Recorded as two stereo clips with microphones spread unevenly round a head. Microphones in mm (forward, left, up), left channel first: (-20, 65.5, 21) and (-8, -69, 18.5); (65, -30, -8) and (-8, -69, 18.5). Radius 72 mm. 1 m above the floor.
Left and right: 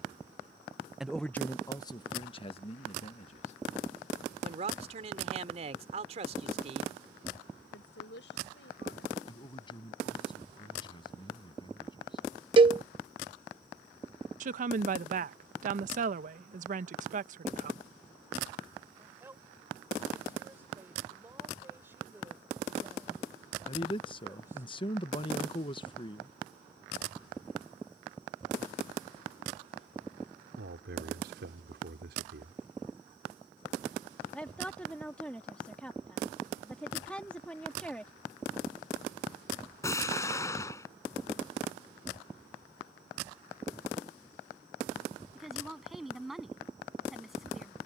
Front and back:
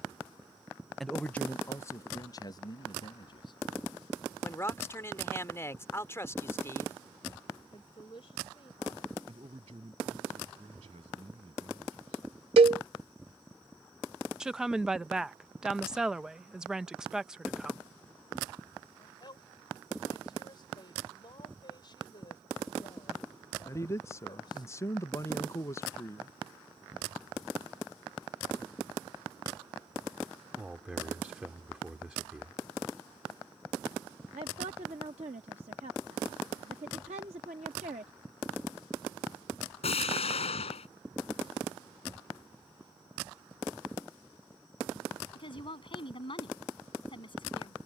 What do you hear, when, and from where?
1.0 s a man speaking: 5° right; by 3.6 s 50° left
4.4 s a man speaking: 35° right
7.7 s a woman speaking: 90° left
9.3 s a man speaking: 155° left
12.6 s a cowbell: 140° right
14.4 s a woman speaking: 60° right
19.0 s a woman speaking: 10° right
23.6 s a man speaking: 50° left
30.6 s a man speaking: 75° right
34.3 s a woman speaking: 175° left
39.8 s an explosion: 25° left
45.4 s a woman speaking: 5° left